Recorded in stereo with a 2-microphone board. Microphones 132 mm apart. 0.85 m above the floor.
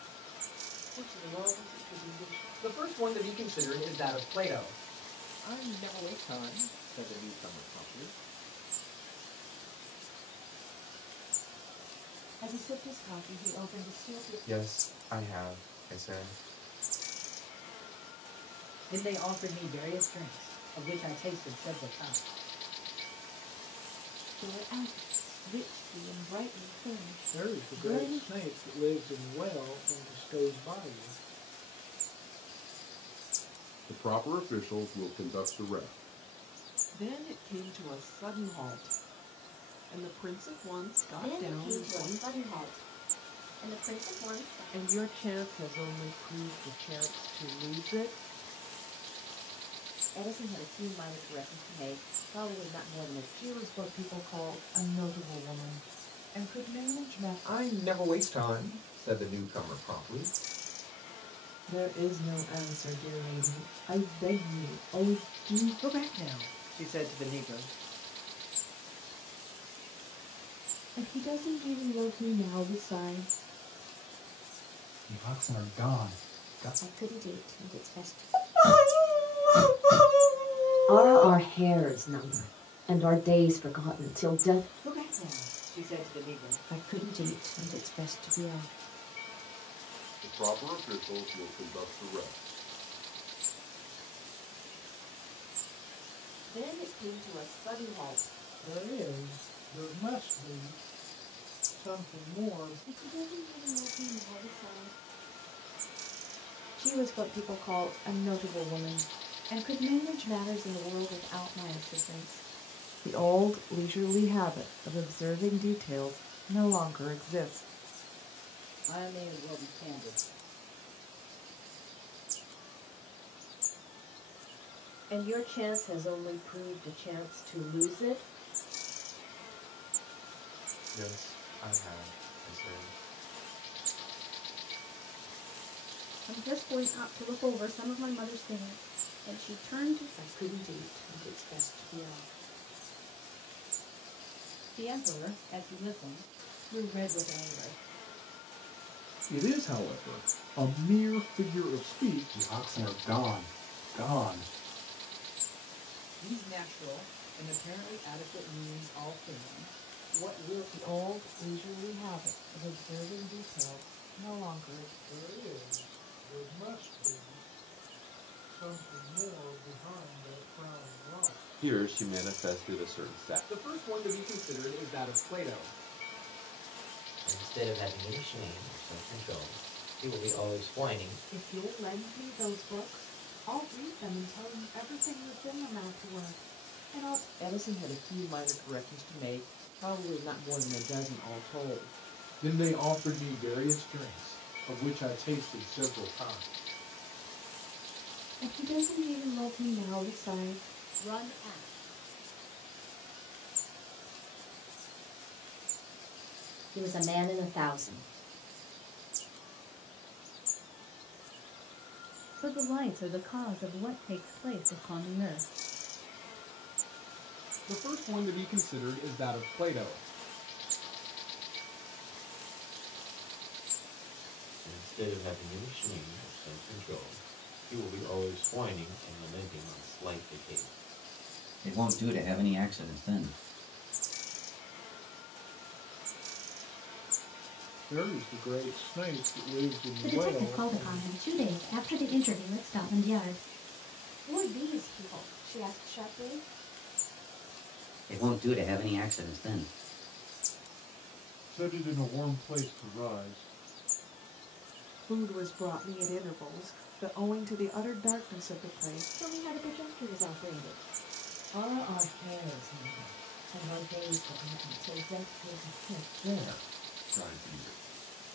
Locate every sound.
1.0 s a woman speaking: centre (ahead or behind), 1.0 m
2.6 s a man speaking: 10° left (ahead or behind), 1.6 m
5.4 s a man speaking: 55° left (ahead or behind), 0.7 m
12.4 s a woman speaking: 25° right (ahead or behind), 1.0 m
14.5 s a man speaking: 20° left (ahead or behind), 1.4 m
18.9 s a man speaking: 60° left (ahead or behind), 1.5 m
24.4 s a woman speaking: 25° right (ahead or behind), 0.9 m
27.3 s a man speaking: 15° left (ahead or behind), 0.8 m
33.9 s a man speaking: 45° left (ahead or behind), 0.6 m
36.9 s a woman speaking: 5° left (ahead or behind), 0.6 m
41.2 s a woman speaking: 10° right (ahead or behind), 1.2 m
44.7 s a woman speaking: 5° left (ahead or behind), 0.6 m
50.1 s a woman speaking: 5° left (ahead or behind), 0.6 m
53.3 s a woman speaking: 15° left (ahead or behind), 1.2 m
57.5 s a man speaking: 45° right (ahead or behind), 1.1 m
61.7 s a woman speaking: 25° left (ahead or behind), 0.9 m
65.8 s a man speaking: 10° left (ahead or behind), 0.8 m
71.0 s a woman speaking: 20° right (ahead or behind), 1.0 m
75.1 s a man speaking: 50° left (ahead or behind), 1.2 m
76.8 s a woman speaking: 20° right (ahead or behind), 0.6 m
78.3 s crying: 20° left (ahead or behind), 0.6 m
80.9 s a woman speaking: 15° left (ahead or behind), 1.2 m
84.8 s a man speaking: 50° right (ahead or behind), 1.4 m
86.7 s a woman speaking: 35° left (ahead or behind), 0.9 m
90.2 s a man speaking: 10° right (ahead or behind), 1.0 m
96.5 s a woman speaking: centre (ahead or behind), 1.4 m
98.6 s a man speaking: 15° left (ahead or behind), 1.0 m
102.9 s a woman speaking: 50° right (ahead or behind), 1.4 m
106.8 s a woman speaking: centre (ahead or behind), 0.8 m
113.0 s a woman speaking: 15° left (ahead or behind), 0.5 m
118.9 s a woman speaking: 45° left (ahead or behind), 0.7 m
125.1 s a woman speaking: 65° left (ahead or behind), 1.1 m
130.9 s a man speaking: 5° right (ahead or behind), 1.4 m
136.3 s a woman speaking: 30° right (ahead or behind), 0.5 m
140.2 s a woman speaking: 5° left (ahead or behind), 1.2 m
144.8 s a woman speaking: 55° left (ahead or behind), 1.0 m
149.3 s a man speaking: 35° left (ahead or behind), 0.6 m
152.3 s a man speaking: 5° right (ahead or behind), 1.2 m
156.2 s a man speaking: 55° left (ahead or behind), 1.6 m
160.7 s a woman speaking: 40° left (ahead or behind), 1.0 m
165.1 s a man speaking: 60° right (ahead or behind), 1.2 m
171.6 s a man speaking: 35° right (ahead or behind), 0.6 m
173.5 s a man speaking: centre (ahead or behind), 1.1 m
177.3 s a man speaking: 50° left (ahead or behind), 1.5 m
181.3 s a woman speaking: 20° left (ahead or behind), 1.2 m
187.4 s a woman speaking: 30° left (ahead or behind), 0.5 m
192.4 s a man speaking: 50° left (ahead or behind), 1.4 m
198.4 s a woman speaking: 5° right (ahead or behind), 1.4 m
201.0 s a woman speaking: 15° left (ahead or behind), 0.7 m
206.8 s a woman speaking: 30° right (ahead or behind), 1.1 m
212.4 s a woman speaking: 10° right (ahead or behind), 0.6 m
217.7 s a man speaking: 40° right (ahead or behind), 0.5 m
224.7 s a man speaking: 65° left (ahead or behind), 1.2 m
231.6 s a man speaking: 35° right (ahead or behind), 0.9 m
237.9 s a man speaking: 15° left (ahead or behind), 0.7 m
240.0 s a woman speaking: 20° left (ahead or behind), 0.9 m
244.3 s a woman speaking: 10° right (ahead or behind), 1.4 m
248.1 s a man speaking: 10° right (ahead or behind), 1.0 m
251.5 s a man speaking: 45° left (ahead or behind), 1.1 m
255.1 s a woman speaking: centre (ahead or behind), 0.7 m
259.2 s a woman speaking: 55° left (ahead or behind), 1.5 m
261.5 s a woman speaking: 60° right (ahead or behind), 0.9 m
266.2 s a man speaking: 45° right (ahead or behind), 1.0 m